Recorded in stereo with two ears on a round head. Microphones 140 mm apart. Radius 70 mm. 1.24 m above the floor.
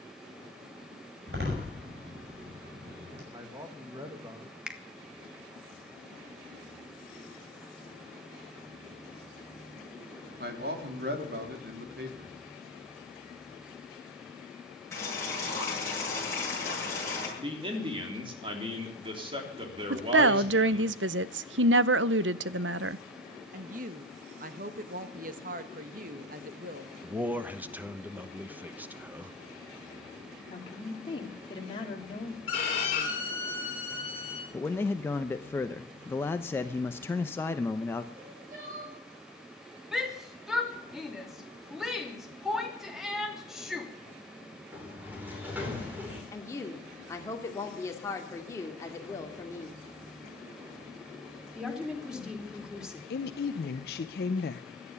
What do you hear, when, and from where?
1.3 s a door slam: 75° right (ahead or behind), 6 m
3.3 s a man speaking: 20° right (ahead or behind), 1.8 m
4.7 s a finger snap: 5° right (ahead or behind), 1.2 m
10.4 s a man speaking: 65° right (ahead or behind), 3 m
14.9 s boiling: 20° left (ahead or behind), 9 m
17.4 s a man speaking: 35° right (ahead or behind), 3.5 m
19.9 s a woman speaking: 85° right, 0.7 m
23.5 s a woman speaking: 60° right (ahead or behind), 1.4 m
27.0 s a man speaking: 10° right (ahead or behind), 1.1 m
30.5 s a woman speaking: 30° left (ahead or behind), 3 m
32.5 s a violin: 45° left (ahead or behind), 4.5 m
34.5 s a man speaking: 15° left (ahead or behind), 0.7 m
38.1 s crying: 55° right (ahead or behind), 5 m
39.9 s a shout: 5° right (ahead or behind), 3 m
44.7 s a sliding door: 10° right (ahead or behind), 4.5 m
46.3 s a woman speaking: 20° left (ahead or behind), 2.5 m
51.5 s a woman speaking: 5° right (ahead or behind), 4 m
53.1 s a woman speaking: 70° left (ahead or behind), 0.9 m